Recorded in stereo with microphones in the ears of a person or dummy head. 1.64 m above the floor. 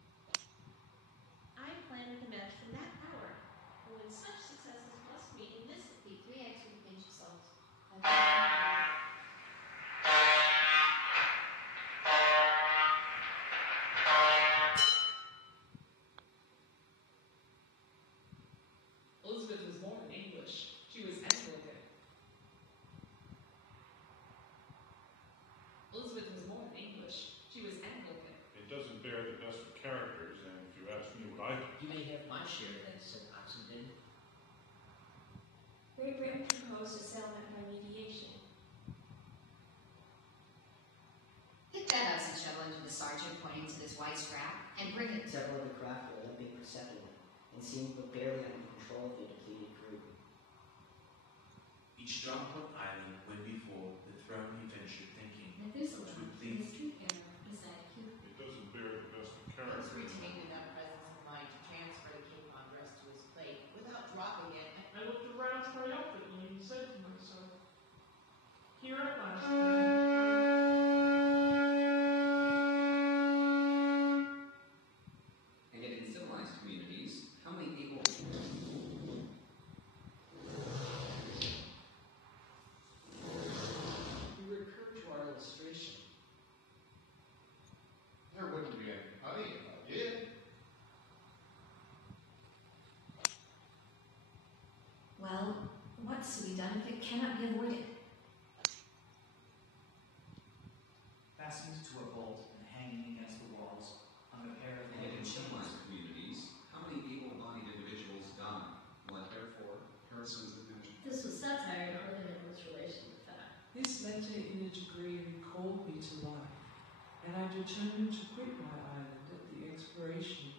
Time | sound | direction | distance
1.6 | a woman speaking | centre (ahead or behind) | 0.7 m
6.0 | a woman speaking | 30° right (ahead or behind) | 1.5 m
8.0 | a buzzer | 25° right (ahead or behind) | 0.7 m
14.8 | dishes clattering | 60° right (ahead or behind) | 1.6 m
19.2 | a woman speaking | 5° right (ahead or behind) | 1.3 m
25.9 | a woman speaking | 75° right (ahead or behind) | 0.8 m
28.5 | a man speaking | centre (ahead or behind) | 0.6 m
31.8 | a man speaking | 60° left (ahead or behind) | 0.7 m
36.0 | a woman speaking | 65° right (ahead or behind) | 1.0 m
41.7 | a woman speaking | 60° right (ahead or behind) | 1.1 m
45.3 | a man speaking | 50° left (ahead or behind) | 0.8 m
52.0 | a man speaking | 60° right (ahead or behind) | 1.9 m
55.6 | a woman speaking | 70° right (ahead or behind) | 0.7 m
58.2 | a man speaking | 25° right (ahead or behind) | 0.6 m
59.6 | a woman speaking | 65° right (ahead or behind) | 0.6 m
64.9 | a woman speaking | 20° right (ahead or behind) | 0.7 m
69.4 | a flute | 70° right (ahead or behind) | 1.2 m
75.7 | a man speaking | 55° right (ahead or behind) | 0.7 m
78.2 | a zipper | 25° right (ahead or behind) | 0.7 m
84.4 | a man speaking | 20° right (ahead or behind) | 1.7 m
88.3 | a man speaking | 55° right (ahead or behind) | 1.2 m
95.2 | a woman speaking | 10° left (ahead or behind) | 0.8 m
101.4 | a man speaking | 70° left (ahead or behind) | 0.9 m
104.9 | a man speaking | 75° right (ahead or behind) | 1.6 m
109.3 | a man speaking | 70° right (ahead or behind) | 1.0 m
111.0 | a woman speaking | 85° right | 1.5 m
113.7 | a woman speaking | 60° right (ahead or behind) | 0.8 m